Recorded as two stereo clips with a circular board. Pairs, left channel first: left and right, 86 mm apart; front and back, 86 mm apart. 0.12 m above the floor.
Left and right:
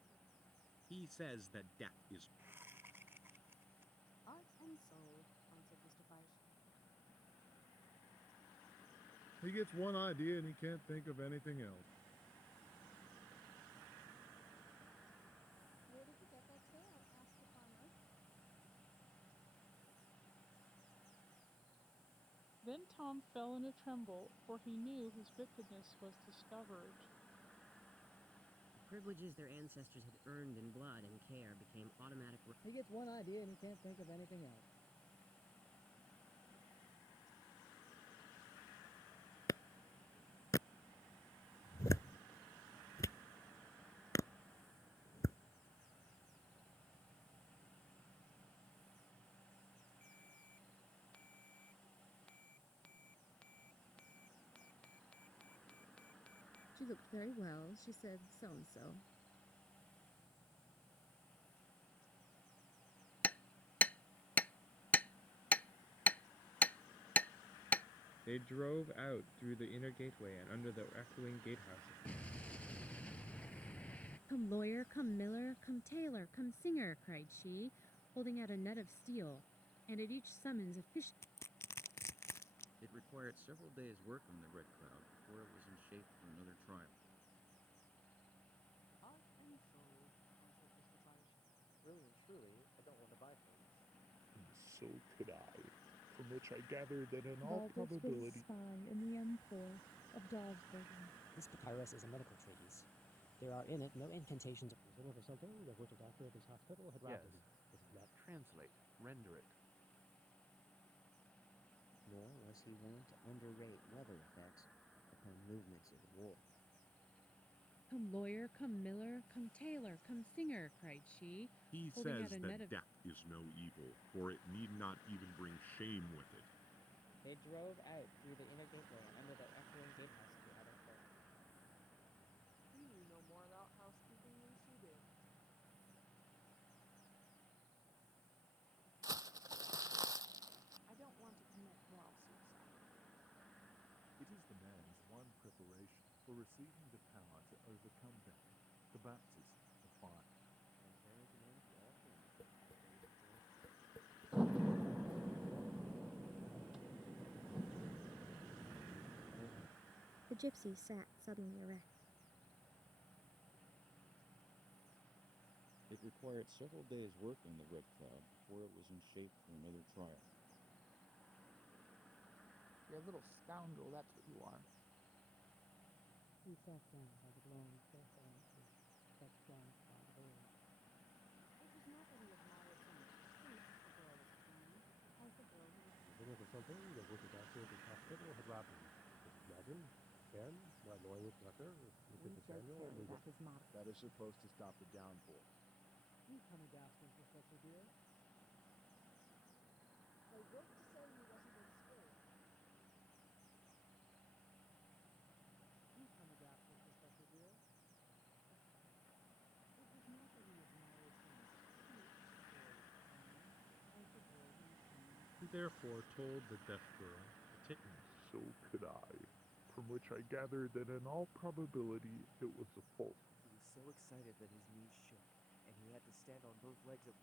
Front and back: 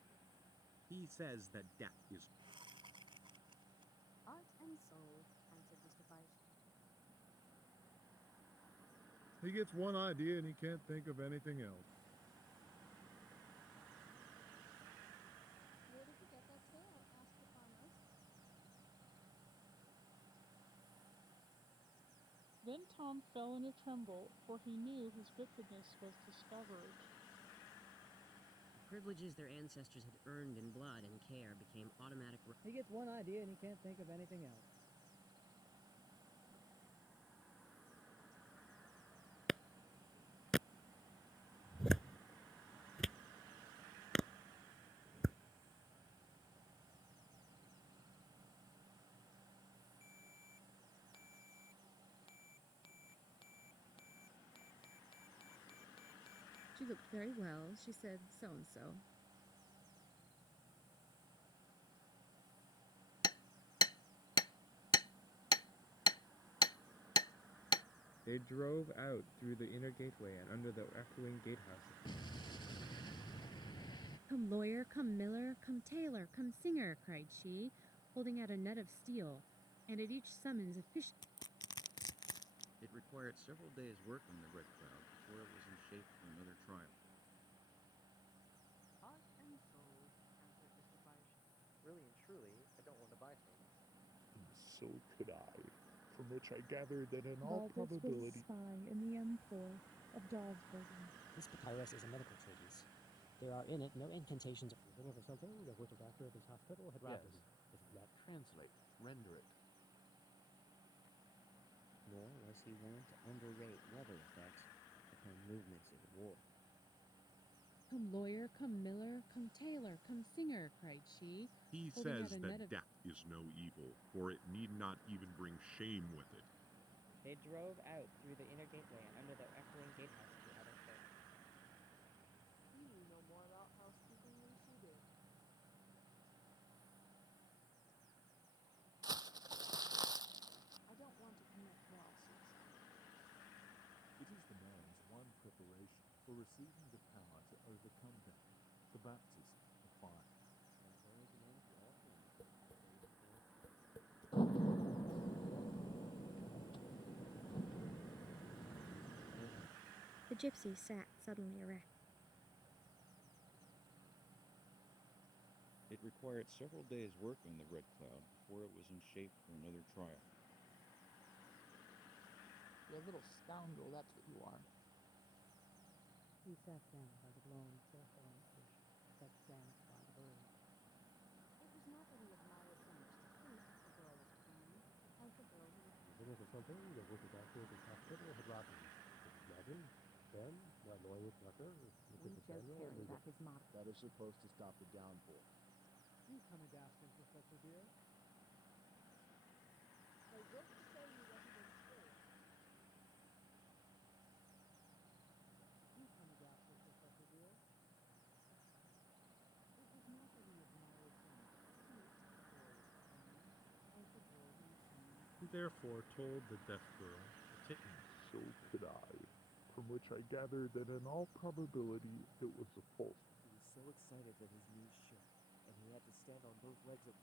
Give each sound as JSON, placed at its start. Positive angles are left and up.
{"t": 0.9, "sound": "a man speaking", "azimuth_deg": 170}
{"t": 2.4, "sound": "a whoosh", "azimuth_deg": -155}
{"t": 4.3, "sound": "a woman speaking", "azimuth_deg": 55}
{"t": 9.4, "sound": "a man speaking", "azimuth_deg": 135}
{"t": 15.9, "sound": "a woman speaking", "azimuth_deg": 35}
{"t": 22.6, "sound": "a woman speaking", "azimuth_deg": -175}
{"t": 28.8, "sound": "a man speaking", "azimuth_deg": -85}
{"t": 32.6, "sound": "a man speaking", "azimuth_deg": 125}
{"t": 39.5, "sound": "a clap", "azimuth_deg": 80}
{"t": 50.0, "sound": "a ringtone", "azimuth_deg": 10}
{"t": 56.8, "sound": "a woman speaking", "azimuth_deg": 90}
{"t": 63.2, "sound": "hammering", "azimuth_deg": 20}
{"t": 68.3, "sound": "a man speaking", "azimuth_deg": 15}
{"t": 72.0, "sound": "an explosion", "azimuth_deg": 15}
{"t": 74.3, "sound": "a woman speaking", "azimuth_deg": 135}
{"t": 81.2, "sound": "crushing", "azimuth_deg": 35}
{"t": 82.8, "sound": "a man speaking", "azimuth_deg": -125}
{"t": 89.0, "sound": "a woman speaking", "azimuth_deg": 70}
{"t": 91.8, "sound": "a man speaking", "azimuth_deg": 75}
{"t": 94.3, "sound": "a man speaking", "azimuth_deg": -140}
{"t": 97.4, "sound": "a woman speaking", "azimuth_deg": 135}
{"t": 101.4, "sound": "a man speaking", "azimuth_deg": 35}
{"t": 104.8, "sound": "a man speaking", "azimuth_deg": -60}
{"t": 107.1, "sound": "a man speaking", "azimuth_deg": -25}
{"t": 112.1, "sound": "a man speaking", "azimuth_deg": 55}
{"t": 117.9, "sound": "a woman speaking", "azimuth_deg": 15}
{"t": 121.7, "sound": "a man speaking", "azimuth_deg": 120}
{"t": 127.2, "sound": "a man speaking", "azimuth_deg": 125}
{"t": 132.7, "sound": "a woman speaking", "azimuth_deg": 10}
{"t": 139.0, "sound": "crumpling", "azimuth_deg": -140}
{"t": 140.9, "sound": "a woman speaking", "azimuth_deg": -25}
{"t": 144.2, "sound": "a man speaking", "azimuth_deg": -25}
{"t": 150.8, "sound": "a man speaking", "azimuth_deg": -10}
{"t": 152.4, "sound": "tapping", "azimuth_deg": 40}
{"t": 154.3, "sound": "a door slam", "azimuth_deg": -10}
{"t": 160.3, "sound": "a woman speaking", "azimuth_deg": -95}
{"t": 165.9, "sound": "a man speaking", "azimuth_deg": -80}
{"t": 172.9, "sound": "a woman speaking", "azimuth_deg": -25}
{"t": 176.4, "sound": "a man speaking", "azimuth_deg": 75}
{"t": 181.6, "sound": "a woman speaking", "azimuth_deg": 50}
{"t": 186.0, "sound": "a man speaking", "azimuth_deg": -15}
{"t": 192.2, "sound": "a woman speaking", "azimuth_deg": -55}
{"t": 193.7, "sound": "a man speaking", "azimuth_deg": -170}
{"t": 196.3, "sound": "a man speaking", "azimuth_deg": 50}
{"t": 200.3, "sound": "a woman speaking", "azimuth_deg": 55}
{"t": 205.9, "sound": "a man speaking", "azimuth_deg": -5}
{"t": 209.8, "sound": "a woman speaking", "azimuth_deg": 40}
{"t": 215.4, "sound": "a man speaking", "azimuth_deg": -35}
{"t": 217.8, "sound": "a man speaking", "azimuth_deg": -15}
{"t": 223.4, "sound": "a man speaking", "azimuth_deg": 5}